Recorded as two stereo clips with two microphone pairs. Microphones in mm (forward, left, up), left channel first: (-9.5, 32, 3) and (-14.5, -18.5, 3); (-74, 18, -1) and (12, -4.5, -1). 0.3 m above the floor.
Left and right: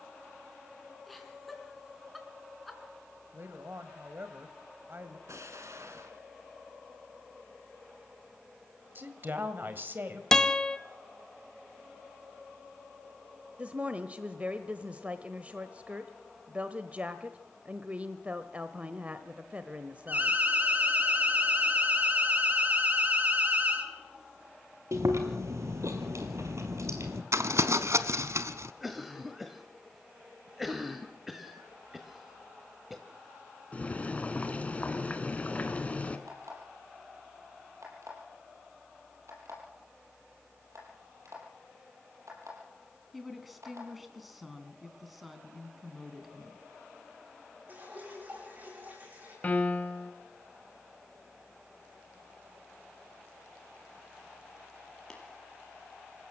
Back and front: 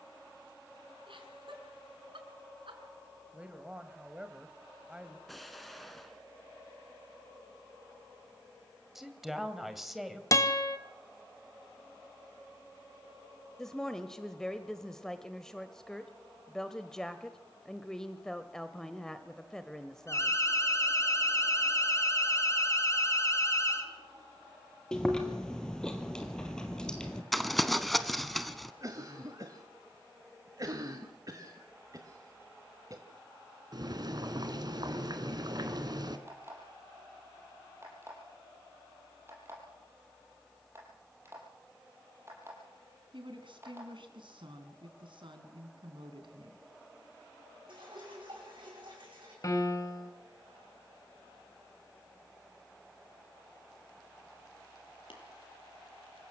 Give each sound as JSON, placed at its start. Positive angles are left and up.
{"t": 1.1, "sound": "laughter", "azimuth_deg": -5, "distance_m": 4.5}
{"t": 3.3, "sound": "a woman speaking", "azimuth_deg": -90, "distance_m": 1.3}
{"t": 5.3, "sound": "an explosion", "azimuth_deg": -105, "distance_m": 1.9}
{"t": 8.9, "sound": "a woman speaking", "azimuth_deg": -100, "distance_m": 1.9}
{"t": 10.3, "sound": "a guitar", "azimuth_deg": 150, "distance_m": 1.2}
{"t": 13.6, "sound": "a woman speaking", "azimuth_deg": -120, "distance_m": 1.0}
{"t": 20.1, "sound": "an alarm", "azimuth_deg": -145, "distance_m": 2.0}
{"t": 24.9, "sound": "chewing", "azimuth_deg": -115, "distance_m": 2.5}
{"t": 27.3, "sound": "crumpling", "azimuth_deg": -105, "distance_m": 1.0}
{"t": 28.8, "sound": "a cough", "azimuth_deg": -10, "distance_m": 1.3}
{"t": 33.7, "sound": "boiling", "azimuth_deg": 25, "distance_m": 1.6}
{"t": 36.3, "sound": "an alarm clock", "azimuth_deg": -75, "distance_m": 6.0}
{"t": 43.1, "sound": "a woman speaking", "azimuth_deg": -5, "distance_m": 3.5}
{"t": 47.7, "sound": "dripping", "azimuth_deg": -40, "distance_m": 8.0}
{"t": 49.4, "sound": "a piano", "azimuth_deg": 130, "distance_m": 1.4}
{"t": 55.1, "sound": "tapping", "azimuth_deg": 160, "distance_m": 5.0}